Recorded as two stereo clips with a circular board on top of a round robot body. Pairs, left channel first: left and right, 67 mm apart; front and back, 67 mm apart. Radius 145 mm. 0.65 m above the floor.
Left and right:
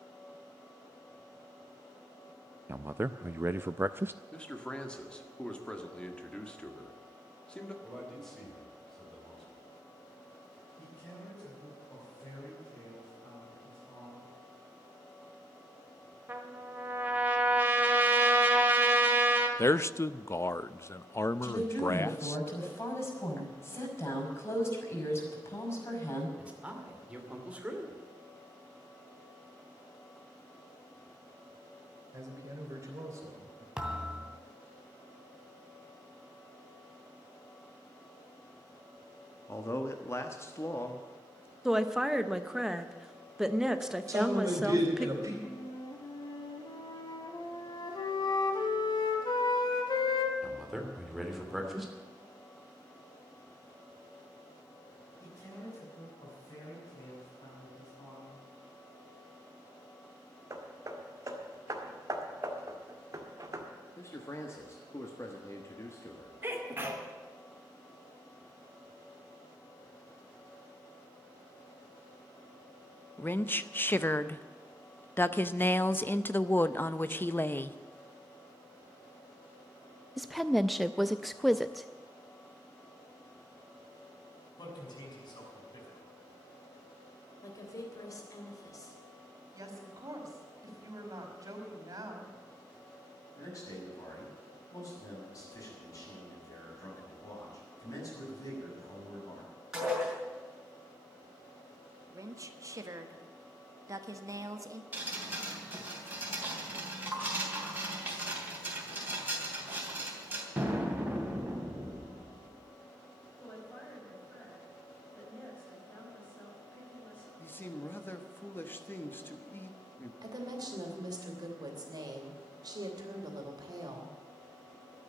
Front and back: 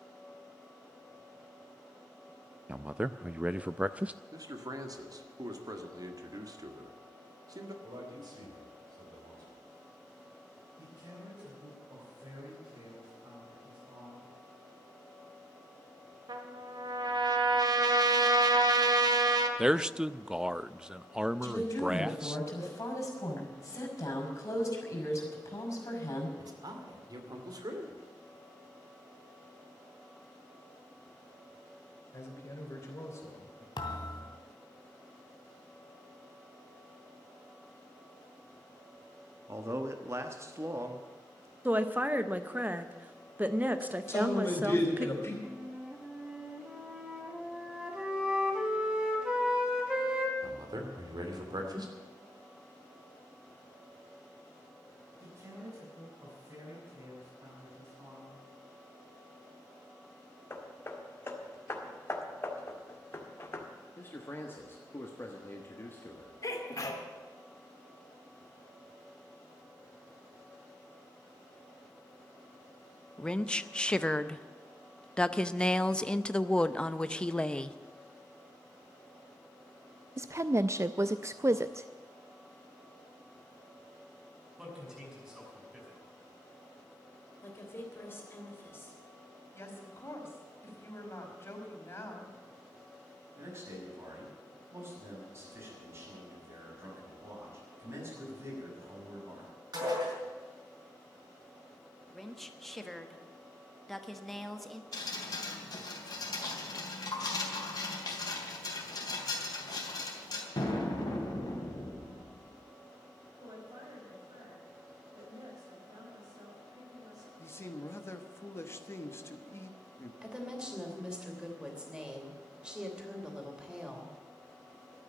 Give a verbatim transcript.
Now, Mother, are you ready for breakfast? Mister Francis, who was presently introduced to her, seemed to... Well, I did see him, said the host. He carried a book of fairy tales under his arm. There stood guards in armor and brass. She withdrew to the farthest corner, sat down, closed her ears with the palms of her hand. Ah, your Uncle Scrooge. As a piano virtuoso. Although it lasts long. So I fired my crack, but next I found myself picking. Mother, are you ready for breakfast? He carried a book of fairy tales under his arm. Mister Francis, who was presently introduced to her. Wrench shivered, dug his nails into the wood on which he lay. His penmanship was exquisite. One contains himself in vivid. Like a vaporous amethyst. Yes, of course, if you were not joking now. The next day of the party, most of them sufficiently ashamed of their drunken debauch, commenced with vigor the homeward march. Wrench shivered, dug his nails in. These seem rather foolish things to eat. At the mention of Mister Goodwin's name, she had turned a little pale.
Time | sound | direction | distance
2.7 | a man speaking | 120° right | 0.6 m
4.3 | a man speaking | 165° left | 1.9 m
7.8 | a man speaking | 175° left | 4 m
10.8 | a man speaking | 155° left | 5.5 m
16.3 | a trumpet | 155° right | 1.0 m
19.6 | a man speaking | 105° left | 0.6 m
21.4 | a woman speaking | 40° left | 5.5 m
26.4 | a man speaking | 160° right | 2.5 m
32.1 | a man speaking | 50° right | 3 m
33.8 | a thud | 15° right | 1.4 m
39.5 | a man speaking | 135° left | 1.1 m
41.6 | a woman speaking | 165° right | 1.1 m
44.1 | a man speaking | 55° right | 4.5 m
45.4 | a flute | 100° left | 1.1 m
50.4 | a man speaking | 175° right | 3 m
55.2 | a man speaking | 130° left | 6 m
60.5 | hammering | 55° right | 2.0 m
64.0 | a man speaking | 50° left | 1.6 m
66.4 | a sneeze | 35° right | 3 m
73.2 | a woman speaking | 65° left | 0.8 m
80.2 | a woman speaking | straight behind | 0.6 m
84.6 | a man speaking | 95° left | 5.5 m
87.4 | a woman speaking | 55° left | 3 m
89.5 | a woman speaking | 55° right | 4.5 m
93.4 | a man speaking | 130° left | 7.5 m
99.7 | dishes clattering | 175° right | 7 m
102.1 | a woman speaking | 90° right | 1.6 m
104.9 | dripping | 25° right | 3 m
110.6 | an explosion | 25° right | 3 m
113.4 | a woman speaking | 155° left | 6 m
117.4 | a man speaking | 40° left | 1.4 m
120.2 | a woman speaking | 105° right | 3 m